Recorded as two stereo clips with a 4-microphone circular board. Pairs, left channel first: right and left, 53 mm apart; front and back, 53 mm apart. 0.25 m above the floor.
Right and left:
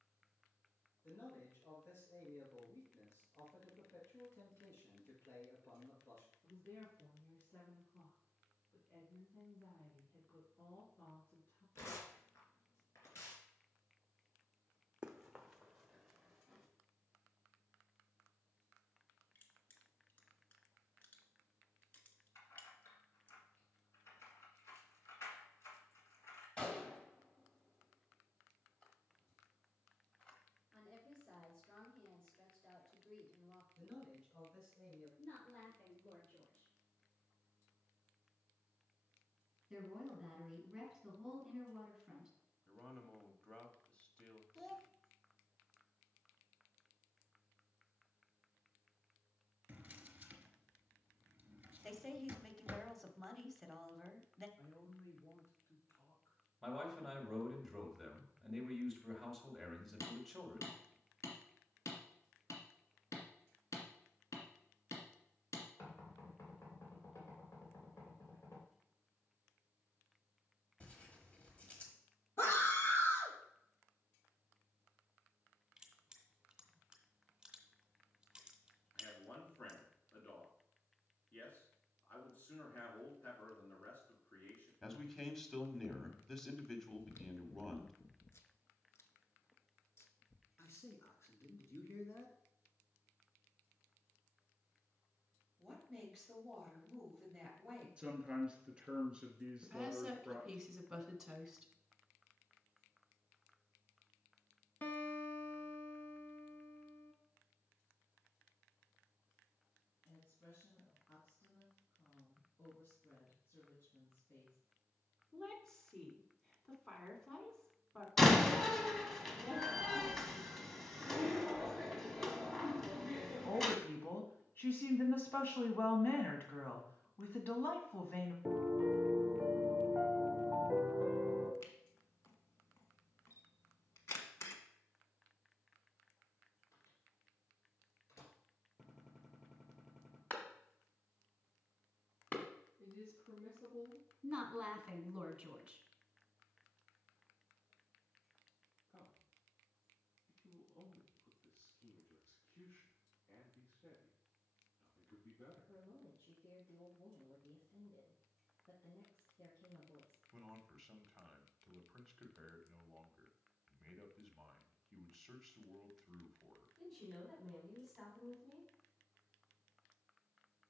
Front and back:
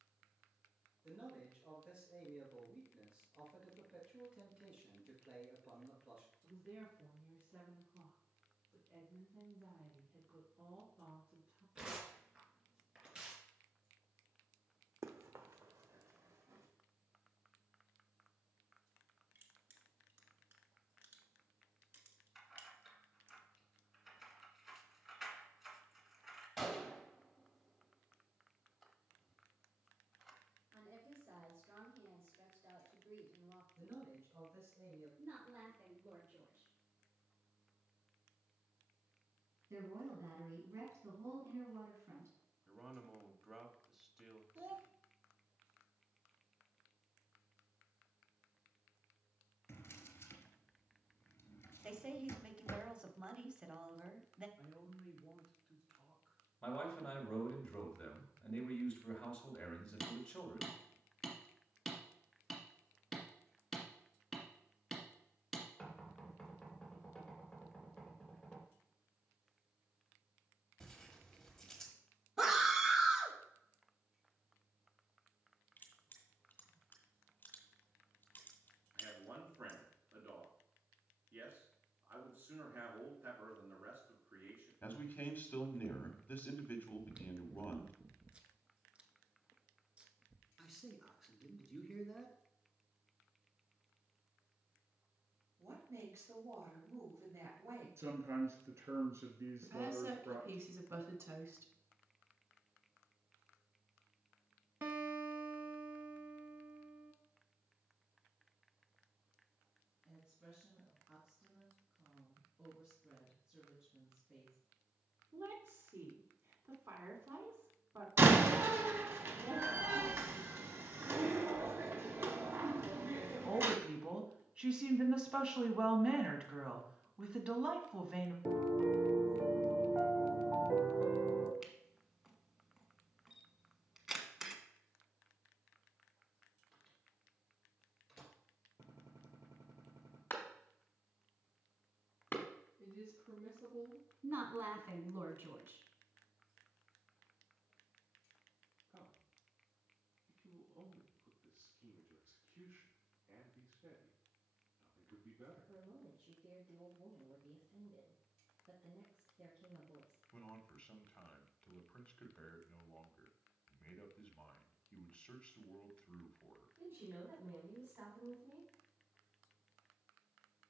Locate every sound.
1.0 s a man speaking: 115° right, 4.5 m
6.4 s a woman speaking: 130° right, 3 m
11.8 s tearing paper: 110° right, 2.5 m
15.0 s running footsteps: 160° left, 0.7 m; by 16.7 s straight behind, 3 m
19.4 s crushing: 140° right, 1.1 m
22.4 s keys jangling: 95° right, 1.7 m
26.6 s a gunshot: 90° right, 1.5 m
30.7 s a woman speaking: 155° right, 3.5 m
33.8 s a man speaking: straight behind, 2.5 m
35.2 s a woman speaking: 150° right, 4 m
39.7 s a woman speaking: 175° left, 3 m
42.7 s a man speaking: 110° right, 1.0 m
44.5 s a child speaking: 175° right, 0.9 m
49.7 s a drawer: 35° left, 0.9 m
51.8 s a woman speaking: straight behind, 1.0 m
54.6 s a man speaking: 95° right, 3 m
56.6 s a man speaking: straight ahead, 1.4 m
60.0 s hammering: 85° right, 1.9 m
65.8 s knocking: 80° right, 2.5 m
70.8 s tearing paper: 70° right, 1.6 m
72.4 s a scream: 100° right, 2.5 m
75.8 s crushing: 15° left, 1.8 m
79.0 s a man speaking: 140° right, 3 m
84.8 s a man speaking: 10° right, 1.1 m
86.9 s chewing: 115° right, 0.9 m
90.6 s a man speaking: 95° right, 2.5 m
95.6 s a woman speaking: 175° right, 4 m
98.0 s a man speaking: 165° left, 2.5 m
99.6 s a woman speaking: 175° left, 1.7 m
104.8 s a guitar: 135° right, 0.9 m
110.0 s a woman speaking: 110° right, 2.5 m
115.3 s a woman speaking: 165° right, 2 m
118.2 s a door slam: 170° right, 1.0 m
123.3 s a woman speaking: 115° right, 1.7 m
128.4 s a piano: 130° left, 1.1 m
131.6 s a camera shutter: 95° right, 1.1 m
136.7 s a microwave: 90° right, 3 m
138.8 s a gunshot: straight behind, 1.8 m
140.3 s a clap: 40° right, 1.4 m
142.8 s a woman speaking: 135° right, 3 m
144.2 s a woman speaking: 160° left, 2.0 m
148.9 s a man speaking: 125° right, 4.5 m
155.7 s a woman speaking: 125° right, 4 m
160.3 s a man speaking: straight ahead, 1.0 m
166.8 s a woman speaking: 170° right, 1.9 m